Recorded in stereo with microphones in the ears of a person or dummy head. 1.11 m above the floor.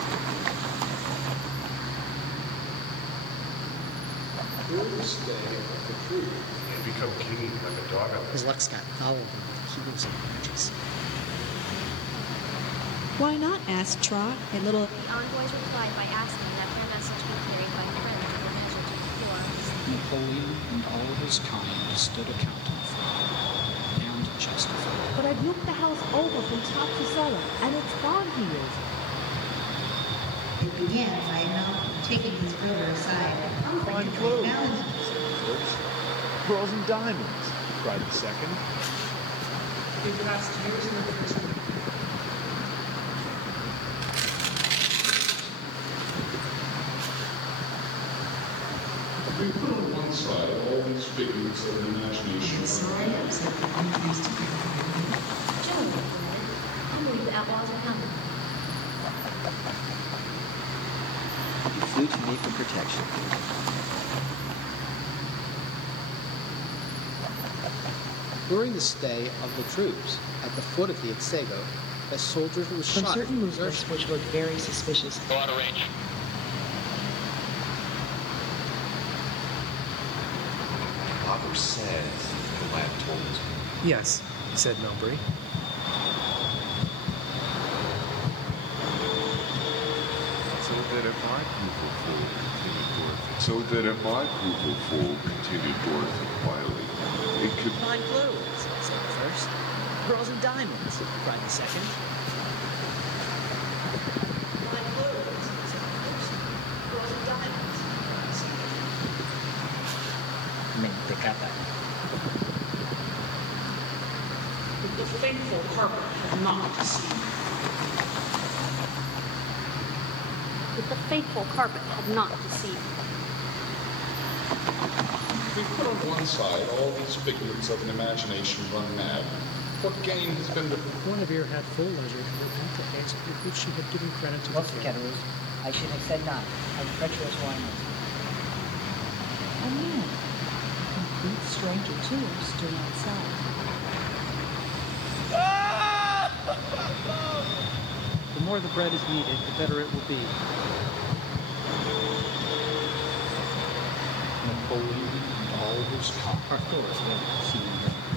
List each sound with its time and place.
4.7 s a man speaking: 35° right (ahead or behind), 3.5 m
6.7 s a man speaking: 65° left (ahead or behind), 4 m
8.3 s a man speaking: 60° right (ahead or behind), 0.7 m
13.2 s a woman speaking: 25° left (ahead or behind), 0.5 m
15.0 s a woman speaking: 75° right (ahead or behind), 0.7 m
19.9 s a man speaking: 55° left (ahead or behind), 1.1 m
25.2 s a woman speaking: 45° left (ahead or behind), 0.7 m
30.6 s a woman speaking: 75° right (ahead or behind), 6.5 m
33.9 s a man speaking: 15° right (ahead or behind), 0.7 m
40.0 s a woman speaking: 40° right (ahead or behind), 6 m
44.0 s tearing paper: 70° right (ahead or behind), 1.7 m
49.3 s a man speaking: 5° right (ahead or behind), 10 m
52.4 s a woman speaking: 75° right (ahead or behind), 6 m
55.6 s a woman speaking: 60° right (ahead or behind), 4 m
61.7 s a man speaking: 35° left (ahead or behind), 0.8 m
68.5 s a man speaking: 15° left (ahead or behind), 0.9 m
73.0 s a woman speaking: 5° left (ahead or behind), 0.9 m
75.3 s a man speaking: 30° left (ahead or behind), 0.9 m
81.2 s a man speaking: 35° left (ahead or behind), 4 m
83.8 s a man speaking: 65° right (ahead or behind), 0.5 m
90.6 s a man speaking: 55° right (ahead or behind), 0.6 m
93.4 s a man speaking: 15° left (ahead or behind), 2 m
97.8 s a man speaking: 60° right (ahead or behind), 0.5 m
104.7 s a man speaking: 40° right (ahead or behind), 5.5 m
110.7 s a man speaking: 55° left (ahead or behind), 1.5 m
114.8 s a woman speaking: 40° right (ahead or behind), 5.5 m
120.8 s a woman speaking: 10° right (ahead or behind), 1.2 m
125.5 s a man speaking: 35° left (ahead or behind), 4 m
130.9 s a man speaking: 55° left (ahead or behind), 1.1 m
134.5 s a man speaking: 10° right (ahead or behind), 1.4 m
139.6 s a woman speaking: 25° right (ahead or behind), 0.9 m
145.3 s crying: centre (ahead or behind), 1.6 m
148.3 s a man speaking: 15° left (ahead or behind), 0.6 m
154.4 s a man speaking: 35° left (ahead or behind), 2 m
156.5 s a man speaking: 65° right (ahead or behind), 1.1 m